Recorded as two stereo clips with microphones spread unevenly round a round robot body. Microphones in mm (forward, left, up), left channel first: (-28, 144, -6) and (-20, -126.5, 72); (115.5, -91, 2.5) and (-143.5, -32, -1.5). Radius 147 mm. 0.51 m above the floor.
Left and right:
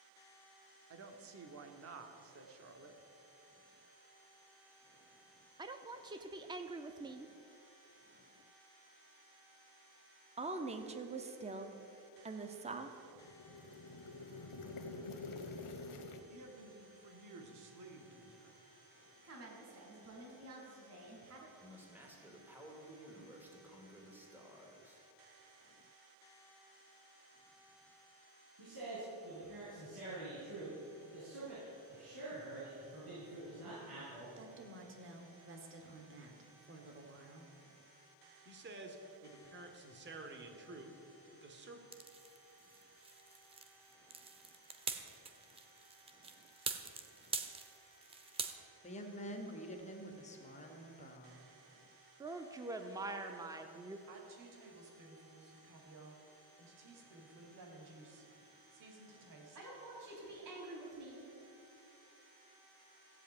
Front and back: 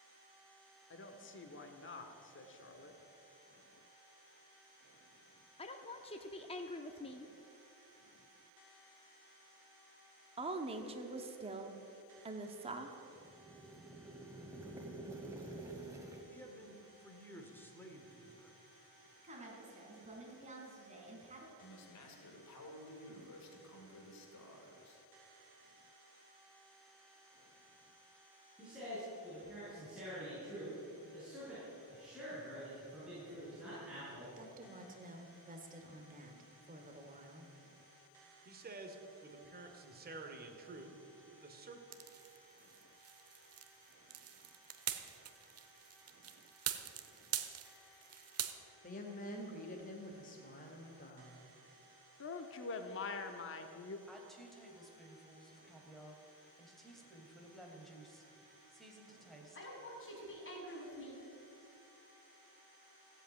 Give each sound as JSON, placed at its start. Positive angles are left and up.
{"t": 0.9, "sound": "a woman speaking", "azimuth_deg": -45, "distance_m": 1.5}
{"t": 5.6, "sound": "a woman speaking", "azimuth_deg": 5, "distance_m": 0.6}
{"t": 10.4, "sound": "a woman speaking", "azimuth_deg": -165, "distance_m": 1.1}
{"t": 13.2, "sound": "boiling", "azimuth_deg": 85, "distance_m": 1.0}
{"t": 16.3, "sound": "a man speaking", "azimuth_deg": -95, "distance_m": 2.0}
{"t": 19.2, "sound": "a woman speaking", "azimuth_deg": -130, "distance_m": 4.0}
{"t": 21.6, "sound": "a man speaking", "azimuth_deg": 5, "distance_m": 2.0}
{"t": 28.6, "sound": "a man speaking", "azimuth_deg": -105, "distance_m": 6.5}
{"t": 34.4, "sound": "a woman speaking", "azimuth_deg": -140, "distance_m": 1.9}
{"t": 38.5, "sound": "a man speaking", "azimuth_deg": -145, "distance_m": 1.9}
{"t": 41.9, "sound": "a pop", "azimuth_deg": -165, "distance_m": 1.1}
{"t": 48.8, "sound": "a woman speaking", "azimuth_deg": 45, "distance_m": 1.8}
{"t": 52.2, "sound": "a woman speaking", "azimuth_deg": 0, "distance_m": 0.8}
{"t": 54.1, "sound": "a woman speaking", "azimuth_deg": -100, "distance_m": 3.0}
{"t": 59.5, "sound": "a woman speaking", "azimuth_deg": -55, "distance_m": 5.0}